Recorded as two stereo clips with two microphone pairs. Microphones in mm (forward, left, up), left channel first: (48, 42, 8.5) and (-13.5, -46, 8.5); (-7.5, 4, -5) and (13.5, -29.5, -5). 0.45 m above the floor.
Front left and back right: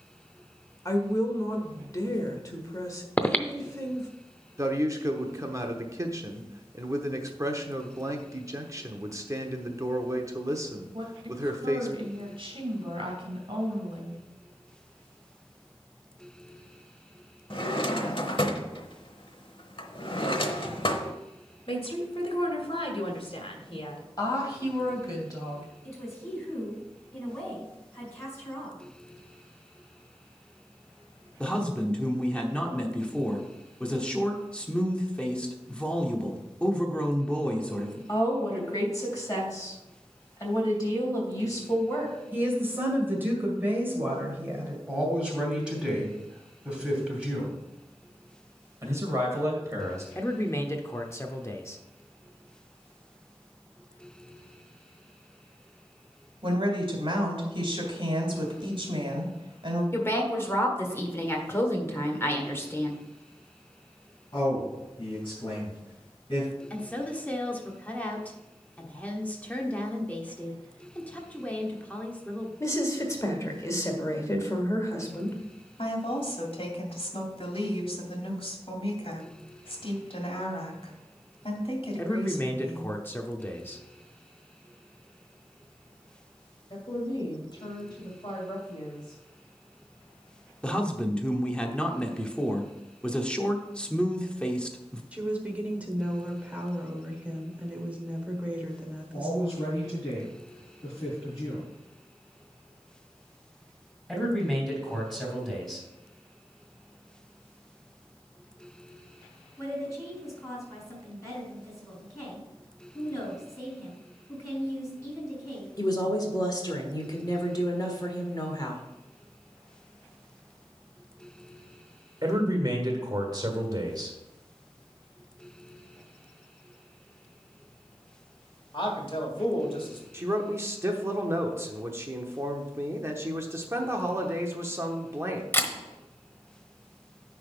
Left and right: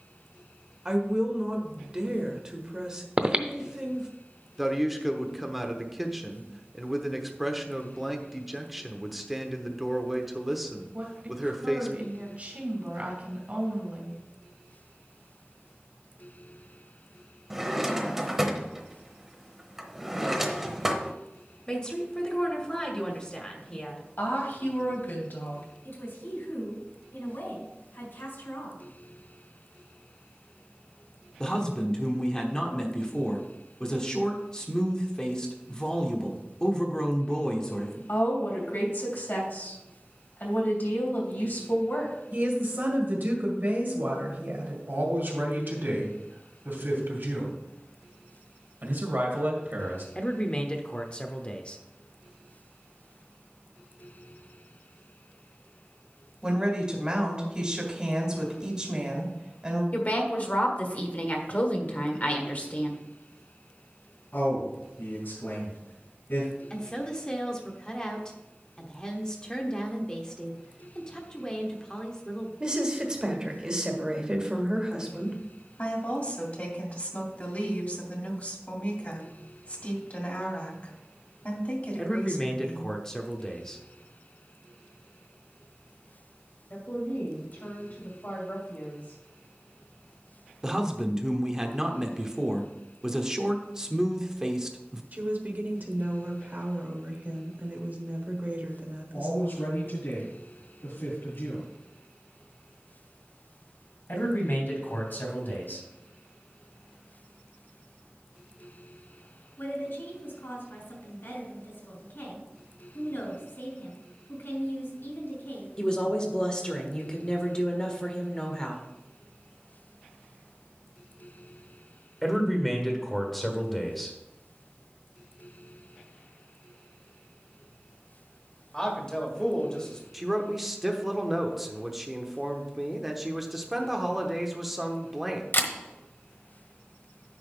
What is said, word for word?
I will not dare to press anything. Daryushka would come out of the kitchen and with an expression of blank dejection would stand in the doorway to listen, what with her face in the chamber at an only. Right straight for the corner flag, you understand, he added. Ah, he were a good dog. It was he who, in a way, had cast her off. The husband, whom we had not met before, was a short, smooth-faced, voluble, overgrown boy, sort of. Oh, what a great success, and what a deal of useful work. He is the son of the Duke of Bayswater, he added. All was ready today, the fifth of June. On his arrival at Paris, Edward remained at court several days. When ready to mount, he shook hands with each man, and... Your bank was robbed this evening at closing time, I understand. Oh, he exclaimed. If... And so the sails were cut out, and the hens turned down and basted, and tucked away into Polly's little... Missus Fitzpatrick is separated from her husband. I have also taken to smoke the leaves of the nux vomica, steeped in arrack, and think it... Edward remained at court several days. Eponine turned to the five ruffians. The husband, whom we had not met before, was a short, smooth-faced... She was beginning to know her power over him, and it was never greater than at this. All was ready today, the fifth of June. Edward remained at court several days. Whether the change was caused by something better than physical decay, who knows save him, who can use even decay. He was always blustering. You could never do enough for him, nohow. Edward remained at court several days. I can tell a fool just as... She wrote me stiff little notes in which she informed me that she was to spend the holidays with some blank.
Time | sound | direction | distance
0.8 | a woman speaking | 5° left | 1.3 m
3.2 | breathing | 15° right | 0.6 m
4.6 | a man speaking | 135° right | 0.9 m
10.9 | a woman speaking | 105° right | 2.5 m
17.5 | a drawer | 20° left | 0.9 m
21.7 | a woman speaking | 60° left | 1.9 m
24.2 | a woman speaking | 105° left | 3 m
25.8 | a woman speaking | 120° left | 4.5 m
31.4 | a man speaking | 110° left | 1.3 m
38.1 | a woman speaking | 105° left | 3 m
42.3 | a woman speaking | 60° right | 1.9 m
44.9 | a man speaking | 45° right | 3 m
48.8 | a man speaking | 65° right | 2.5 m
50.1 | a man speaking | 90° left | 0.8 m
56.4 | a woman speaking | 120° right | 2 m
59.9 | a woman speaking | 110° left | 1.6 m
64.3 | a man speaking | 95° left | 4.5 m
66.7 | a woman speaking | 100° left | 1.2 m
72.6 | a woman speaking | 5° left | 1.5 m
75.8 | a woman speaking | 75° left | 2 m
82.0 | a man speaking | 70° left | 0.8 m
86.7 | a woman speaking | 85° left | 2.5 m
90.6 | a man speaking | 10° right | 0.9 m
95.1 | a woman speaking | 50° right | 1.4 m
99.1 | a man speaking | 110° left | 4.5 m
104.1 | a man speaking | 140° left | 3 m
109.6 | a woman speaking | 115° left | 4.5 m
115.8 | a woman speaking | 65° left | 1.5 m
122.2 | a man speaking | 150° right | 1.7 m
128.7 | a man speaking | 55° left | 1.7 m
130.1 | a man speaking | 130° right | 1.0 m
135.5 | a camera shutter | 120° left | 1.1 m